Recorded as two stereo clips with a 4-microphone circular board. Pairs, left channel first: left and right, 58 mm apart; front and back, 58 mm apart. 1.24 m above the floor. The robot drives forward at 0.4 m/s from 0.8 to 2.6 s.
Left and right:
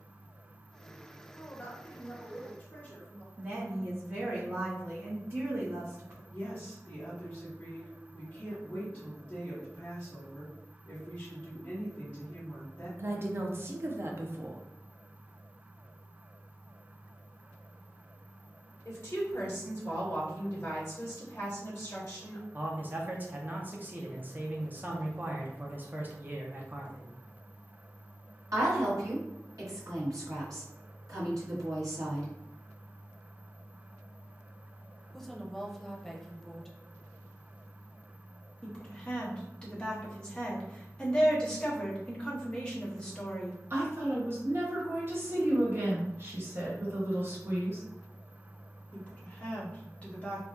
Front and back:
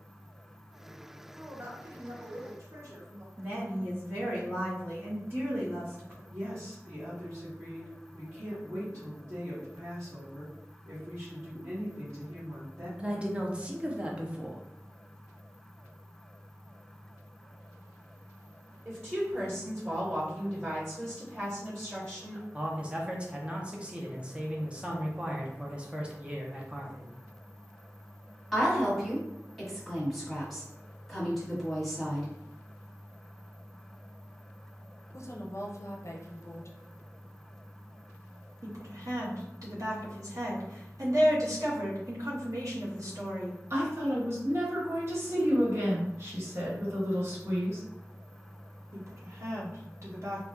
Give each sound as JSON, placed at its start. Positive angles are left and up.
{"t": 1.4, "sound": "a woman speaking", "azimuth_deg": 125, "distance_m": 0.7}
{"t": 3.4, "sound": "a woman speaking", "azimuth_deg": -135, "distance_m": 0.7}
{"t": 6.3, "sound": "a woman speaking", "azimuth_deg": 155, "distance_m": 1.3}
{"t": 13.0, "sound": "a woman speaking", "azimuth_deg": -115, "distance_m": 0.6}
{"t": 18.9, "sound": "a woman speaking", "azimuth_deg": 145, "distance_m": 1.8}
{"t": 22.5, "sound": "a man speaking", "azimuth_deg": -120, "distance_m": 0.7}
{"t": 28.5, "sound": "a woman speaking", "azimuth_deg": -90, "distance_m": 1.5}
{"t": 35.1, "sound": "a woman speaking", "azimuth_deg": 5, "distance_m": 0.6}
{"t": 38.6, "sound": "a woman speaking", "azimuth_deg": 165, "distance_m": 1.2}
{"t": 43.7, "sound": "a woman speaking", "azimuth_deg": -135, "distance_m": 1.3}
{"t": 48.9, "sound": "a woman speaking", "azimuth_deg": 155, "distance_m": 1.4}